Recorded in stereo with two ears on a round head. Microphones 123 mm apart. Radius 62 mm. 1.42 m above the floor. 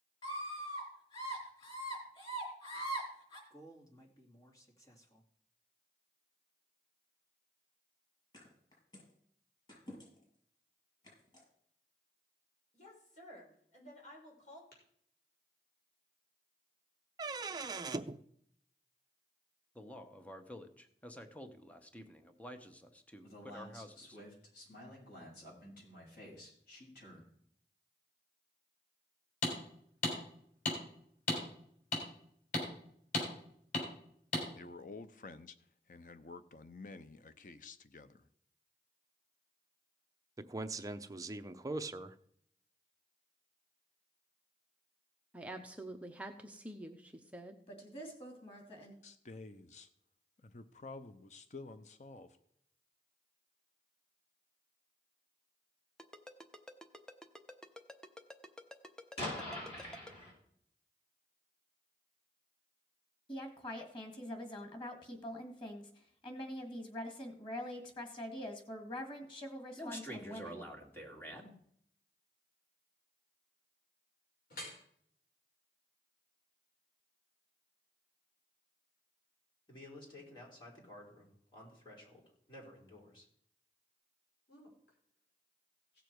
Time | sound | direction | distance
0.2 | a scream | 35° left (ahead or behind) | 4 m
3.5 | a man speaking | 25° left (ahead or behind) | 2.5 m
8.3 | a thud | 35° left (ahead or behind) | 6.5 m
12.7 | a woman speaking | 60° left (ahead or behind) | 5 m
14.7 | tapping | 70° left (ahead or behind) | 5 m
17.2 | a squeak | 30° right (ahead or behind) | 0.5 m
19.8 | a man speaking | 10° left (ahead or behind) | 1.1 m
23.2 | a man speaking | 80° left | 7 m
29.4 | hammering | 55° left (ahead or behind) | 3.5 m
34.5 | a man speaking | 65° left (ahead or behind) | 0.8 m
40.4 | a man speaking | 25° right (ahead or behind) | 0.7 m
45.3 | a woman speaking | 10° right (ahead or behind) | 0.8 m
47.7 | a woman speaking | 40° left (ahead or behind) | 3 m
49.0 | a man speaking | 55° left (ahead or behind) | 0.7 m
56.0 | a ringtone | 5° left (ahead or behind) | 0.8 m
59.2 | an explosion | 50° left (ahead or behind) | 7 m
63.3 | a woman speaking | 35° left (ahead or behind) | 1.9 m
69.8 | a man speaking | 15° left (ahead or behind) | 2.5 m
74.5 | dripping | 75° left (ahead or behind) | 4.5 m
79.7 | a man speaking | 35° left (ahead or behind) | 4.5 m
84.5 | a woman speaking | 75° left (ahead or behind) | 4.5 m